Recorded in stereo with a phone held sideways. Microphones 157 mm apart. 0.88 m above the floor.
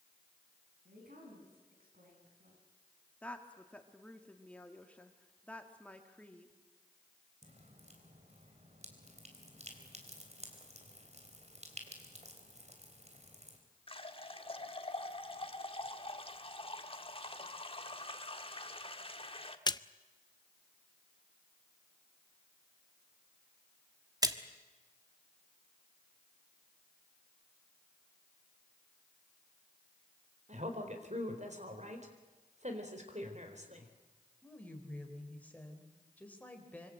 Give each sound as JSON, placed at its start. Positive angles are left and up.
{"t": 0.8, "sound": "a woman speaking", "side_deg": -85, "distance_m": 9.0}
{"t": 3.2, "sound": "a woman speaking", "side_deg": 10, "distance_m": 2.0}
{"t": 7.4, "sound": "dripping", "side_deg": -50, "distance_m": 3.5}
{"t": 13.9, "sound": "a running tap", "side_deg": 40, "distance_m": 1.3}
{"t": 19.7, "sound": "a splash", "side_deg": 30, "distance_m": 0.5}
{"t": 24.2, "sound": "a splash", "side_deg": -25, "distance_m": 1.3}
{"t": 30.5, "sound": "a woman speaking", "side_deg": -55, "distance_m": 4.0}
{"t": 34.4, "sound": "a woman speaking", "side_deg": 10, "distance_m": 4.0}